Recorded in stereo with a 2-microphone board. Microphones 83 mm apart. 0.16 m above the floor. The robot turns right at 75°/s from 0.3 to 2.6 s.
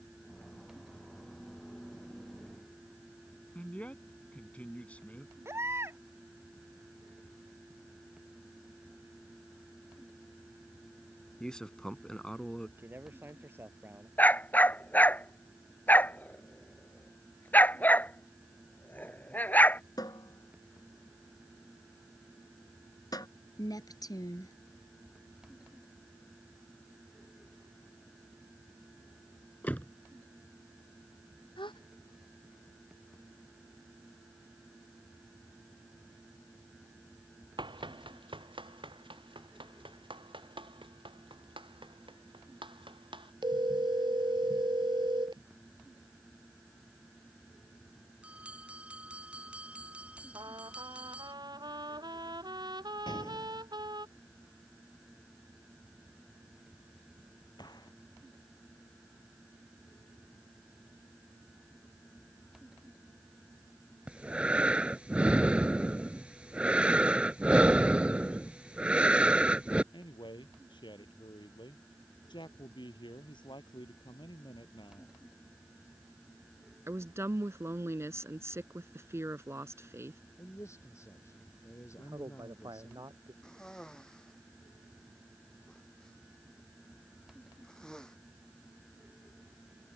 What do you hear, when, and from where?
3.5 s a man speaking: 15° left (ahead or behind)
5.5 s a baby crying: 30° right (ahead or behind)
11.4 s a man speaking: 10° left (ahead or behind)
12.8 s a man speaking: 25° right (ahead or behind)
14.2 s a dog barking: 25° left (ahead or behind)
20.0 s a cupboard door: 50° left (ahead or behind)
23.6 s a woman speaking: 50° left (ahead or behind)
29.6 s a door slam: 15° left (ahead or behind)
31.6 s a gasp: 75° left (ahead or behind)
37.6 s running footsteps: 70° right (ahead or behind); by 43.3 s 85° right
43.4 s a phone ringing: 65° right (ahead or behind)
48.2 s a bell: 15° right (ahead or behind)
50.3 s a trumpet: 55° right (ahead or behind)
53.1 s an explosion: 60° left (ahead or behind)
57.6 s a gunshot: 55° left (ahead or behind)
64.1 s breathing: 15° right (ahead or behind)
69.9 s a man speaking: 70° left (ahead or behind)
76.9 s a woman speaking: 35° right (ahead or behind)
80.4 s a man speaking: 35° left (ahead or behind)
82.0 s a man speaking: 55° right (ahead or behind)
83.4 s a cough: 10° left (ahead or behind)